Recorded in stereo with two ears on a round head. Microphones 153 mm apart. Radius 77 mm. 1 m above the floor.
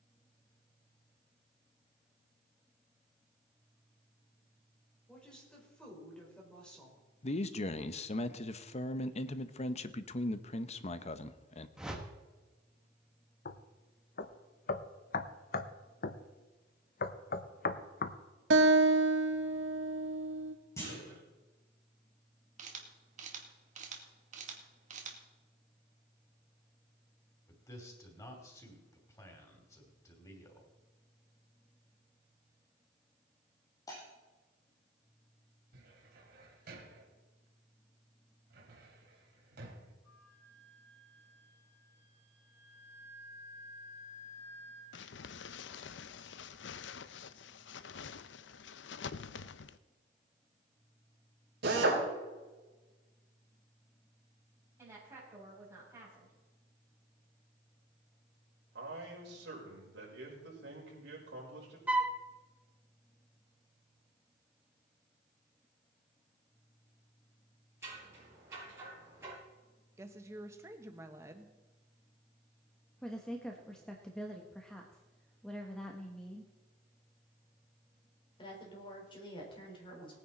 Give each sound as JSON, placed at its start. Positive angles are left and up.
{"t": 5.1, "sound": "a woman speaking", "side_deg": 5, "distance_m": 4.5}
{"t": 7.2, "sound": "a man speaking", "side_deg": 40, "distance_m": 0.8}
{"t": 11.8, "sound": "a whoosh", "side_deg": -5, "distance_m": 1.5}
{"t": 13.4, "sound": "knocking", "side_deg": 50, "distance_m": 0.7}
{"t": 18.5, "sound": "a guitar", "side_deg": -75, "distance_m": 1.7}
{"t": 20.8, "sound": "a clunk", "side_deg": 15, "distance_m": 7.0}
{"t": 22.6, "sound": "a camera shutter", "side_deg": -45, "distance_m": 2.0}
{"t": 27.5, "sound": "a man speaking", "side_deg": 20, "distance_m": 2.5}
{"t": 33.9, "sound": "breaking glass", "side_deg": 20, "distance_m": 6.0}
{"t": 35.7, "sound": "a cupboard door", "side_deg": -60, "distance_m": 3.0}
{"t": 40.0, "sound": "a flute", "side_deg": 10, "distance_m": 6.5}
{"t": 44.9, "sound": "crumpling", "side_deg": 75, "distance_m": 0.5}
{"t": 51.6, "sound": "a drill", "side_deg": -70, "distance_m": 4.5}
{"t": 54.8, "sound": "a woman speaking", "side_deg": -15, "distance_m": 6.5}
{"t": 58.8, "sound": "a man speaking", "side_deg": -70, "distance_m": 5.0}
{"t": 61.9, "sound": "a flute", "side_deg": -5, "distance_m": 0.9}
{"t": 67.8, "sound": "scissors", "side_deg": -15, "distance_m": 6.5}
{"t": 70.0, "sound": "a woman speaking", "side_deg": -15, "distance_m": 1.3}
{"t": 73.0, "sound": "a woman speaking", "side_deg": 5, "distance_m": 1.1}
{"t": 78.4, "sound": "a woman speaking", "side_deg": 30, "distance_m": 4.5}